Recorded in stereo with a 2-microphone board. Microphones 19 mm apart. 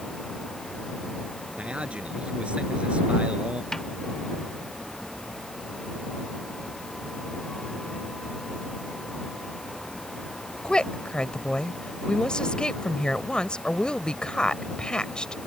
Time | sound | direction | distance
1.6 | a man speaking | 80° right | ?
3.7 | a snare drum | 25° left (ahead or behind) | ?
10.6 | a woman speaking | 50° left (ahead or behind) | ?